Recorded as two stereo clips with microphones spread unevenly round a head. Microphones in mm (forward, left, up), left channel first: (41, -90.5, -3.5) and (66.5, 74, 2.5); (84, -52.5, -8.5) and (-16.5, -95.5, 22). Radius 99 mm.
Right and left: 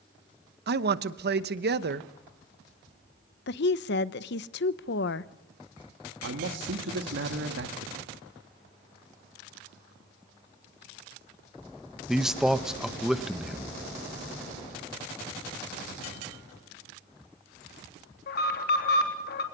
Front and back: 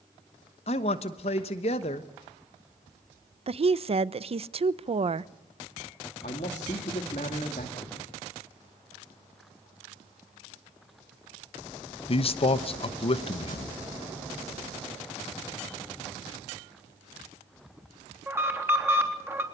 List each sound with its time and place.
0.7 s a man speaking: 60° left, 1.1 m
3.5 s a woman speaking: 120° right, 0.8 m
6.2 s a man speaking: 75° left, 1.6 m
12.1 s a man speaking: 5° right, 0.9 m
18.3 s an alarm: 85° right, 3.5 m